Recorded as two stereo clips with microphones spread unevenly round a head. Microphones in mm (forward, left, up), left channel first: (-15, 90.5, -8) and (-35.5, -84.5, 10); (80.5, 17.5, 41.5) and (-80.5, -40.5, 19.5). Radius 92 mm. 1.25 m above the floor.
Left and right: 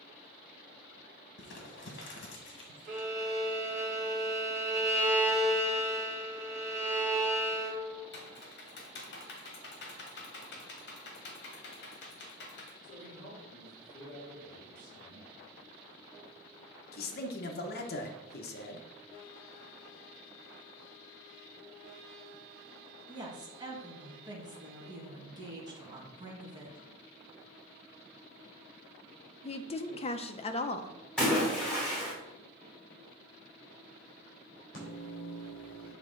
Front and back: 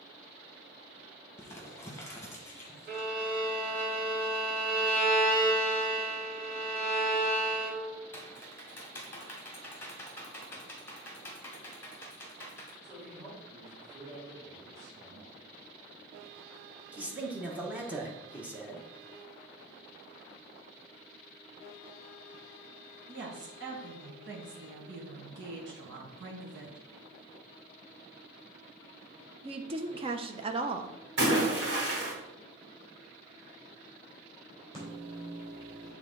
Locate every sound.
1.4 s crumpling: 100° left, 1.5 m
2.9 s a violin: 135° right, 2 m
8.1 s typing on a keyboard: 100° left, 1.4 m
12.8 s a man speaking: 125° left, 3.5 m
16.9 s a man speaking: 120° left, 0.9 m
23.1 s a woman speaking: 165° right, 1.8 m
29.4 s a woman speaking: 140° left, 0.7 m
31.2 s a splash: 170° left, 3 m
34.7 s a microwave: 125° left, 3.5 m